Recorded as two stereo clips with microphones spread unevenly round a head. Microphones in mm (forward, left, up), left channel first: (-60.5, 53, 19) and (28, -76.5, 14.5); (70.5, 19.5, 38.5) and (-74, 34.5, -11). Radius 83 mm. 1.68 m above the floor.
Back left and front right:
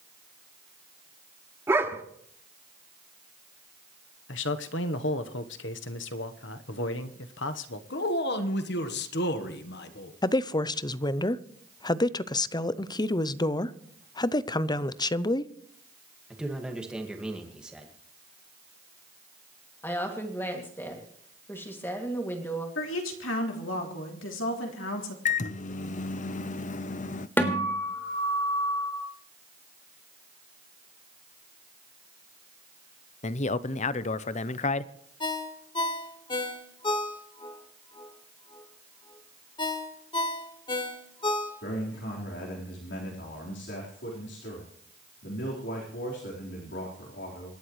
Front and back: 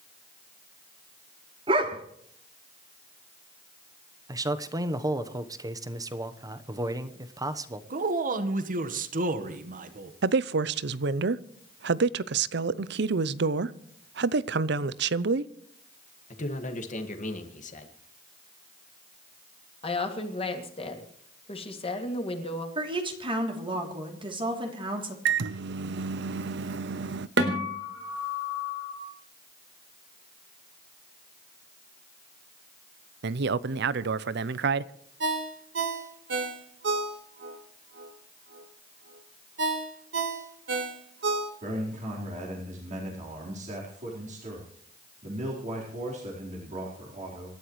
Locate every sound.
1.7 s a dog barking: 120° right, 1.3 m
4.3 s a man speaking: 105° left, 1.1 m
7.9 s a man speaking: 140° left, 1.4 m
10.2 s a woman speaking: 170° right, 0.6 m
16.3 s a man speaking: 30° left, 1.9 m
19.8 s a woman speaking: 45° left, 2.5 m
22.8 s a woman speaking: 115° left, 3 m
25.2 s a microwave: 165° left, 0.5 m
27.4 s a guitar: 160° right, 3.5 m
33.2 s a man speaking: 160° left, 0.6 m
35.2 s a ringtone: straight behind, 2 m
41.6 s a man speaking: 130° left, 4.5 m